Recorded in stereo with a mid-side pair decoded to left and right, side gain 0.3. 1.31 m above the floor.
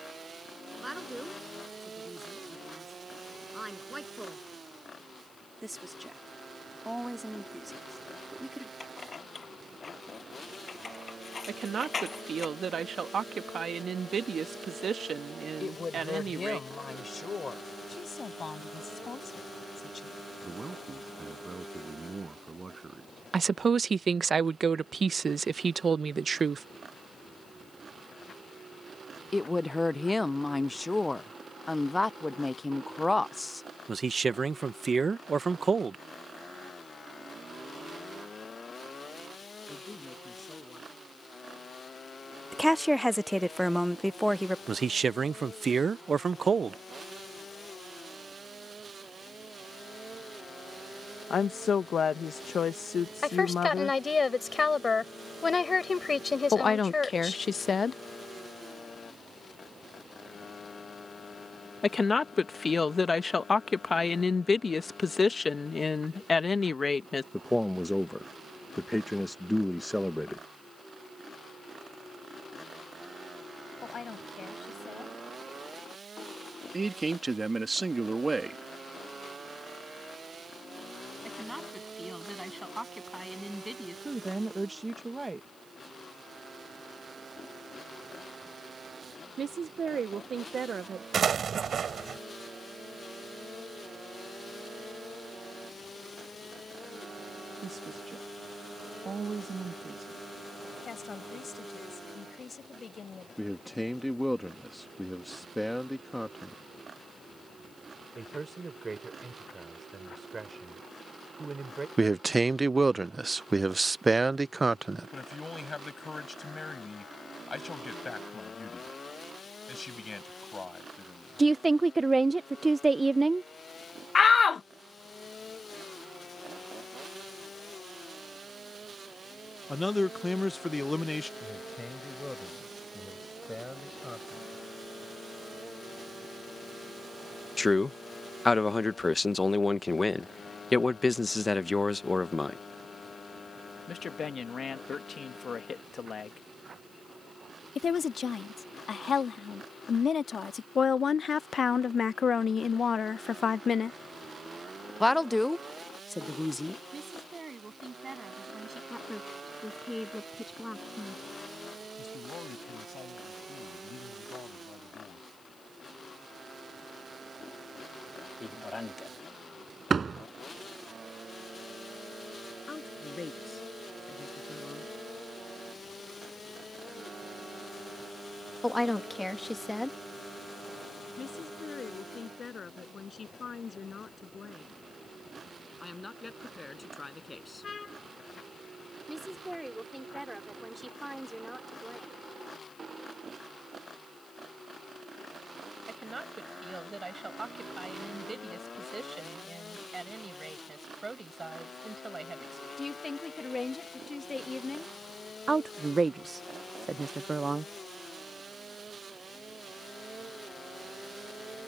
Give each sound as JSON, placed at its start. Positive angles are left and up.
{"t": 0.8, "sound": "a woman speaking", "azimuth_deg": -15}
{"t": 5.6, "sound": "a woman speaking", "azimuth_deg": -10}
{"t": 8.8, "sound": "keys jangling", "azimuth_deg": 50}
{"t": 11.5, "sound": "a woman speaking", "azimuth_deg": -65}
{"t": 15.6, "sound": "a woman speaking", "azimuth_deg": 50}
{"t": 17.9, "sound": "a woman speaking", "azimuth_deg": 50}
{"t": 20.4, "sound": "a man speaking", "azimuth_deg": -40}
{"t": 23.3, "sound": "a woman speaking", "azimuth_deg": -55}
{"t": 29.3, "sound": "a woman speaking", "azimuth_deg": 25}
{"t": 33.9, "sound": "a man speaking", "azimuth_deg": -50}
{"t": 39.7, "sound": "a man speaking", "azimuth_deg": 30}
{"t": 42.5, "sound": "a woman speaking", "azimuth_deg": 5}
{"t": 44.7, "sound": "a man speaking", "azimuth_deg": -55}
{"t": 51.3, "sound": "a woman speaking", "azimuth_deg": 70}
{"t": 53.2, "sound": "a woman speaking", "azimuth_deg": 45}
{"t": 56.5, "sound": "a woman speaking", "azimuth_deg": 55}
{"t": 61.8, "sound": "a woman speaking", "azimuth_deg": 45}
{"t": 67.3, "sound": "a man speaking", "azimuth_deg": 10}
{"t": 73.8, "sound": "a woman speaking", "azimuth_deg": 60}
{"t": 76.7, "sound": "a man speaking", "azimuth_deg": -35}
{"t": 81.2, "sound": "a woman speaking", "azimuth_deg": -5}
{"t": 84.0, "sound": "a woman speaking", "azimuth_deg": -30}
{"t": 89.4, "sound": "a woman speaking", "azimuth_deg": -70}
{"t": 91.1, "sound": "an explosion", "azimuth_deg": -70}
{"t": 97.6, "sound": "a woman speaking", "azimuth_deg": -55}
{"t": 100.8, "sound": "a woman speaking", "azimuth_deg": 55}
{"t": 103.4, "sound": "a man speaking", "azimuth_deg": 5}
{"t": 108.2, "sound": "a man speaking", "azimuth_deg": -40}
{"t": 112.0, "sound": "a man speaking", "azimuth_deg": -35}
{"t": 115.1, "sound": "a man speaking", "azimuth_deg": 40}
{"t": 121.4, "sound": "a woman speaking", "azimuth_deg": -30}
{"t": 124.2, "sound": "a shout", "azimuth_deg": 55}
{"t": 129.7, "sound": "a man speaking", "azimuth_deg": 25}
{"t": 131.4, "sound": "a man speaking", "azimuth_deg": 15}
{"t": 137.6, "sound": "a man speaking", "azimuth_deg": 35}
{"t": 143.9, "sound": "a man speaking", "azimuth_deg": 60}
{"t": 147.8, "sound": "a woman speaking", "azimuth_deg": 65}
{"t": 150.8, "sound": "a woman speaking", "azimuth_deg": 60}
{"t": 155.0, "sound": "a woman speaking", "azimuth_deg": 15}
{"t": 156.9, "sound": "a woman speaking", "azimuth_deg": -45}
{"t": 158.9, "sound": "a woman speaking", "azimuth_deg": 10}
{"t": 162.0, "sound": "a man speaking", "azimuth_deg": 70}
{"t": 168.4, "sound": "a man speaking", "azimuth_deg": 35}
{"t": 169.9, "sound": "a door slam", "azimuth_deg": -55}
{"t": 172.7, "sound": "a woman speaking", "azimuth_deg": 45}
{"t": 178.6, "sound": "a woman speaking", "azimuth_deg": 15}
{"t": 181.2, "sound": "a woman speaking", "azimuth_deg": 60}
{"t": 185.8, "sound": "a woman speaking", "azimuth_deg": 30}
{"t": 187.6, "sound": "a trumpet", "azimuth_deg": 50}
{"t": 189.1, "sound": "a woman speaking", "azimuth_deg": -10}
{"t": 195.9, "sound": "a woman speaking", "azimuth_deg": -35}
{"t": 202.8, "sound": "a woman speaking", "azimuth_deg": 40}
{"t": 205.5, "sound": "a woman speaking", "azimuth_deg": -40}